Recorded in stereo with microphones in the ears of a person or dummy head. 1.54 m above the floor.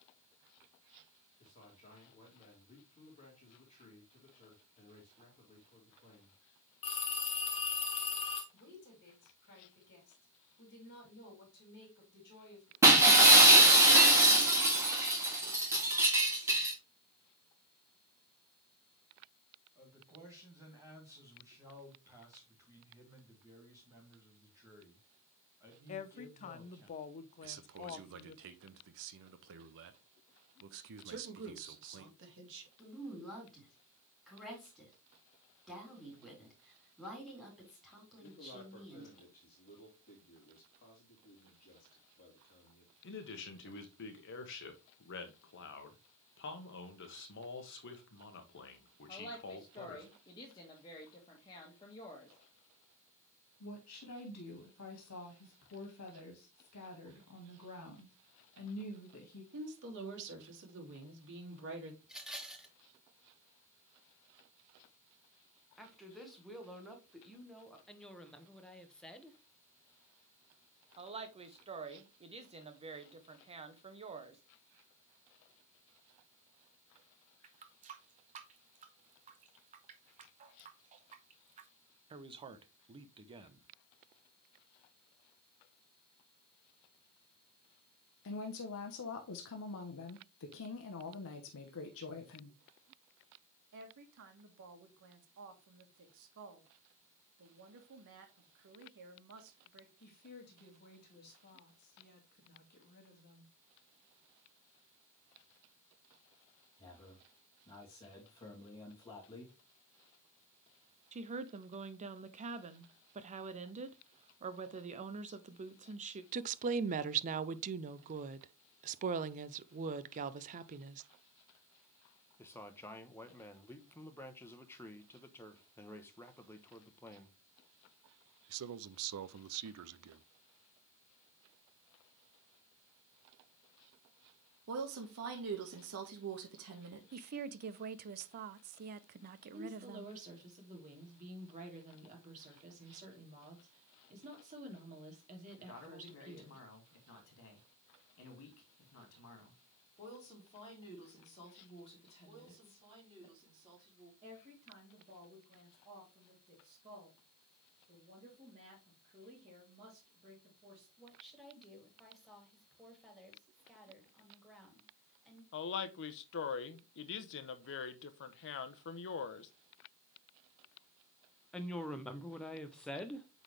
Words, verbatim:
They saw a giant wet man leap from the branches of a tree to the turf and race rapidly toward the plane. Wait a bit, cried the guest, who did not know what to make of the joy of the of the questions and answers which now passed between him and the various members of the jury. Every time the ball would glance off. I suppose you would like to take them to the casino to play roulette? Well, excuse my speaking so plain. The headship. Balloon loved it, caressed it, dallied with it, lighting up its toppling chimney and his little figure was positively majestic by the time he... In addition to his big airship, Red Cloud, Tom owned a small, swift monoplane, which he called... I like this story. It is in a very different hand from yours. What should I do if I saw his poor feathers scattered on the ground, and knew that he... Hence the lower surface of the wings being brighter... After this, we'll own up that you know... And you'll remember what I have said? A likely story. It is in a very different hand from yours. Harry's heart leaped again. And when Sir Lancelot was come among them, the king and all the knights made great joy of him. Every time the ball would glance off from the thick skull, the wonderful mat of curly hair must break. He feared to give way to his thoughts, yet could not get rid of them. Never, I said firmly and flatly. She heard them going down the cabin, but how it ended, or whether the owners of the boots and shoes... To explain matters now would do no good, spoiling as it would Galva's happiness. They saw a giant white man leap from the branches of a tree to the turf and race rapidly toward the plain. He settles himself in the cedars again. Boil some fine noodles in salted water for ten minutes. He feared to give way to his thoughts, yet could not get rid of them. The lower surface of the wings, being brighter than the upper surface in certain moths, is not so anomalous as it at first appeared. Daughter will be ready tomorrow, if not today. In a week, if not tomorrow. Boil some fine noodles in salted water for ten Boil minutes. Boil some fine noodles in salted water. Every time the ball would glance off from the thick skull, the wonderful mat of curly hair must break the force. What should I do if I saw his poor feathers scattered on the ground? And a likely story. It is in a very different hand from yours. And you'll remember what I have said?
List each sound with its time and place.
1.4 s a man speaking: 40° left (ahead or behind), 3 m
6.8 s a phone ringing: 35° left (ahead or behind), 1.0 m
8.5 s a woman speaking: 60° left (ahead or behind), 3.5 m
12.8 s breaking glass: 10° right (ahead or behind), 1.3 m
19.8 s a man speaking: 10° right (ahead or behind), 2.5 m
25.9 s a woman speaking: 45° left (ahead or behind), 0.7 m
27.4 s a man speaking: 60° right (ahead or behind), 1.0 m
31.1 s a man speaking: 70° right (ahead or behind), 2 m
32.8 s a woman speaking: 5° left (ahead or behind), 3.5 m
38.2 s a man speaking: 50° left (ahead or behind), 3 m
43.0 s a man speaking: 65° left (ahead or behind), 1.5 m
49.1 s a woman speaking: 20° left (ahead or behind), 1.3 m
53.6 s a woman speaking: 85° left, 2 m
59.5 s a woman speaking: 70° right (ahead or behind), 2.5 m
62.0 s a rattle: 5° right (ahead or behind), 0.9 m
65.8 s a woman speaking: 5° left (ahead or behind), 1.6 m
67.9 s a woman speaking: centre (ahead or behind), 1.0 m
71.0 s a woman speaking: 25° right (ahead or behind), 1.1 m
77.4 s a running tap: 40° right (ahead or behind), 0.8 m
82.1 s a man speaking: 25° right (ahead or behind), 0.7 m
88.2 s a woman speaking: 70° left (ahead or behind), 1.0 m
93.7 s a woman speaking: 60° right (ahead or behind), 1.6 m
100.0 s a woman speaking: 55° left (ahead or behind), 2.5 m
106.8 s a man speaking: 30° left (ahead or behind), 3 m
111.1 s a woman speaking: 30° right (ahead or behind), 0.6 m
116.3 s a woman speaking: 45° right (ahead or behind), 0.6 m
122.4 s a man speaking: 10° left (ahead or behind), 1.0 m
128.5 s a man speaking: 70° right (ahead or behind), 0.5 m
134.7 s a woman speaking: 65° right (ahead or behind), 1.1 m
137.1 s a woman speaking: 45° right (ahead or behind), 0.6 m
139.5 s a woman speaking: 45° right (ahead or behind), 2.5 m
145.6 s a man speaking: 75° left (ahead or behind), 2.5 m
150.0 s a woman speaking: 35° left (ahead or behind), 3 m
152.3 s a woman speaking: 30° right (ahead or behind), 3.5 m
154.2 s a woman speaking: 35° right (ahead or behind), 3 m
161.0 s a woman speaking: 5° right (ahead or behind), 2.5 m
165.5 s a woman speaking: 60° left (ahead or behind), 0.8 m
171.5 s a woman speaking: 10° left (ahead or behind), 0.5 m